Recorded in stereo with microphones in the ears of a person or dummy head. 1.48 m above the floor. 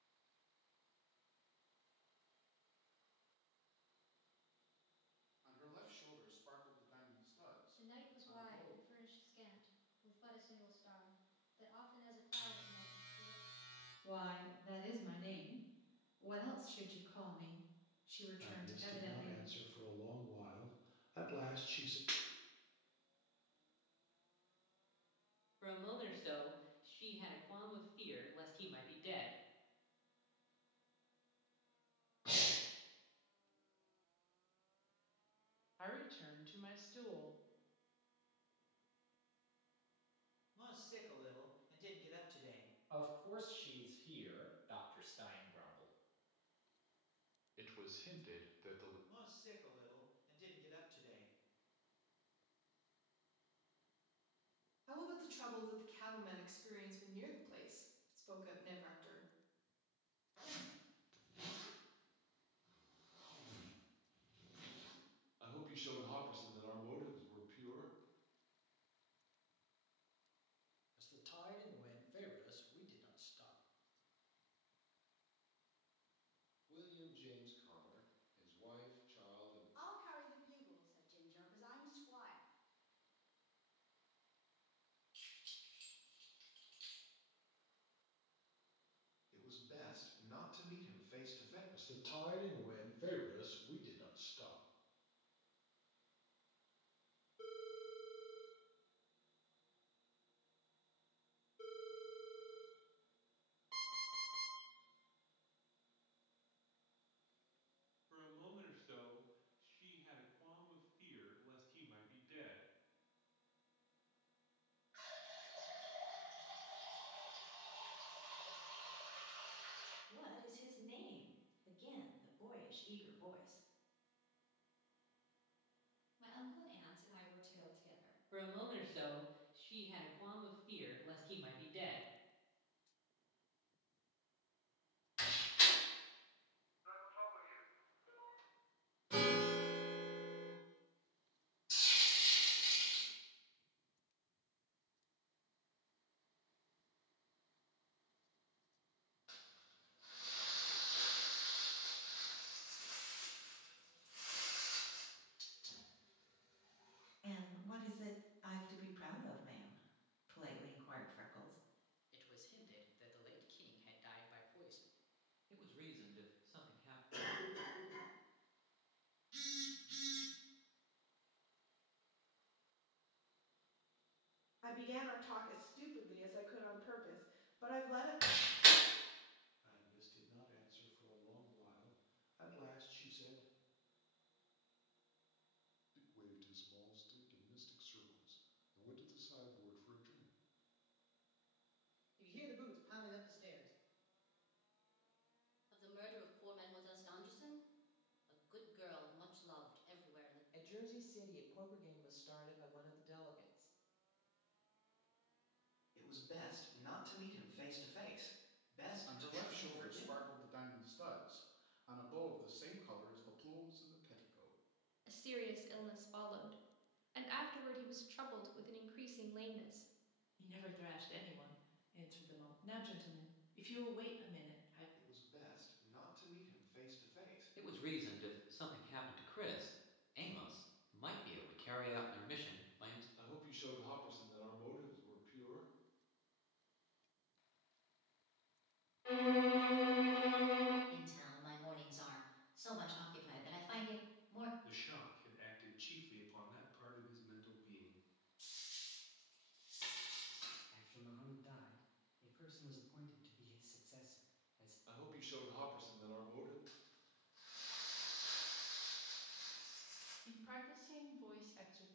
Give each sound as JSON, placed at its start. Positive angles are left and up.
{"t": 5.4, "sound": "a man speaking", "side_deg": -55, "distance_m": 1.0}
{"t": 7.8, "sound": "a woman speaking", "side_deg": 75, "distance_m": 1.7}
{"t": 12.3, "sound": "a buzzer", "side_deg": 25, "distance_m": 1.0}
{"t": 14.0, "sound": "a woman speaking", "side_deg": 55, "distance_m": 0.9}
{"t": 18.4, "sound": "a man speaking", "side_deg": 30, "distance_m": 0.6}
{"t": 22.1, "sound": "breaking glass", "side_deg": -15, "distance_m": 0.8}
{"t": 25.6, "sound": "a man speaking", "side_deg": 70, "distance_m": 0.8}
{"t": 32.2, "sound": "breathing", "side_deg": 15, "distance_m": 1.6}
{"t": 35.8, "sound": "a woman speaking", "side_deg": 5, "distance_m": 0.5}
{"t": 40.5, "sound": "a man speaking", "side_deg": 70, "distance_m": 1.7}
{"t": 42.9, "sound": "a man speaking", "side_deg": -55, "distance_m": 1.2}
{"t": 47.6, "sound": "a man speaking", "side_deg": -15, "distance_m": 0.6}
{"t": 49.1, "sound": "a man speaking", "side_deg": 65, "distance_m": 1.1}
{"t": 54.9, "sound": "a woman speaking", "side_deg": -35, "distance_m": 1.0}
{"t": 60.4, "sound": "a zipper", "side_deg": -5, "distance_m": 0.8}
{"t": 65.4, "sound": "a man speaking", "side_deg": -45, "distance_m": 0.8}
{"t": 71.0, "sound": "a man speaking", "side_deg": 80, "distance_m": 0.6}
{"t": 76.7, "sound": "a man speaking", "side_deg": 60, "distance_m": 1.1}
{"t": 79.8, "sound": "a woman speaking", "side_deg": 75, "distance_m": 1.2}
{"t": 85.1, "sound": "keys jangling", "side_deg": -40, "distance_m": 1.3}
{"t": 89.3, "sound": "a man speaking", "side_deg": 85, "distance_m": 1.2}
{"t": 91.7, "sound": "a man speaking", "side_deg": 20, "distance_m": 0.6}
{"t": 97.4, "sound": "a phone ringing", "side_deg": 30, "distance_m": 0.5}
{"t": 103.7, "sound": "an alarm clock", "side_deg": -20, "distance_m": 0.8}
{"t": 108.1, "sound": "a man speaking", "side_deg": -75, "distance_m": 0.9}
{"t": 114.9, "sound": "a running tap", "side_deg": -20, "distance_m": 0.7}
{"t": 120.1, "sound": "a woman speaking", "side_deg": 45, "distance_m": 1.1}
{"t": 126.2, "sound": "a woman speaking", "side_deg": 50, "distance_m": 2.0}
{"t": 128.3, "sound": "a man speaking", "side_deg": -35, "distance_m": 0.7}
{"t": 135.2, "sound": "a door slam", "side_deg": 70, "distance_m": 1.4}
{"t": 136.8, "sound": "a man speaking", "side_deg": 75, "distance_m": 1.7}
{"t": 139.1, "sound": "a guitar", "side_deg": -5, "distance_m": 1.1}
{"t": 141.7, "sound": "frying", "side_deg": 50, "distance_m": 2.0}
{"t": 149.3, "sound": "crumpling", "side_deg": 25, "distance_m": 0.7}
{"t": 155.1, "sound": "a hiss", "side_deg": 30, "distance_m": 1.1}
{"t": 157.2, "sound": "a woman speaking", "side_deg": 40, "distance_m": 1.2}
{"t": 162.1, "sound": "a man speaking", "side_deg": 60, "distance_m": 0.7}
{"t": 165.5, "sound": "a man speaking", "side_deg": -40, "distance_m": 0.6}
{"t": 167.1, "sound": "a cough", "side_deg": 80, "distance_m": 1.4}
{"t": 169.3, "sound": "a phone buzzing", "side_deg": -60, "distance_m": 0.7}
{"t": 174.6, "sound": "a woman speaking", "side_deg": 65, "distance_m": 0.8}
{"t": 178.2, "sound": "a door slam", "side_deg": -55, "distance_m": 0.5}
{"t": 179.6, "sound": "a man speaking", "side_deg": 70, "distance_m": 1.0}
{"t": 185.9, "sound": "a man speaking", "side_deg": 70, "distance_m": 0.6}
{"t": 192.2, "sound": "a man speaking", "side_deg": -80, "distance_m": 1.0}
{"t": 195.7, "sound": "a woman speaking", "side_deg": 60, "distance_m": 0.7}
{"t": 200.5, "sound": "a woman speaking", "side_deg": 45, "distance_m": 0.5}
{"t": 205.9, "sound": "a man speaking", "side_deg": 60, "distance_m": 1.4}
{"t": 209.1, "sound": "a man speaking", "side_deg": -75, "distance_m": 0.6}
{"t": 215.1, "sound": "a woman speaking", "side_deg": -85, "distance_m": 0.5}
{"t": 220.4, "sound": "a woman speaking", "side_deg": 50, "distance_m": 0.7}
{"t": 224.9, "sound": "a man speaking", "side_deg": 50, "distance_m": 1.1}
{"t": 227.6, "sound": "a man speaking", "side_deg": 40, "distance_m": 0.6}
{"t": 233.2, "sound": "a man speaking", "side_deg": 45, "distance_m": 1.6}
{"t": 239.1, "sound": "a violin", "side_deg": 50, "distance_m": 0.7}
{"t": 240.9, "sound": "a woman speaking", "side_deg": 35, "distance_m": 1.0}
{"t": 244.6, "sound": "a man speaking", "side_deg": 80, "distance_m": 1.1}
{"t": 248.4, "sound": "a dropped coin", "side_deg": 45, "distance_m": 1.9}
{"t": 250.7, "sound": "a man speaking", "side_deg": 25, "distance_m": 0.7}
{"t": 254.9, "sound": "a man speaking", "side_deg": -50, "distance_m": 0.7}
{"t": 256.7, "sound": "crumpling", "side_deg": 40, "distance_m": 0.5}
{"t": 260.2, "sound": "a woman speaking", "side_deg": 5, "distance_m": 0.9}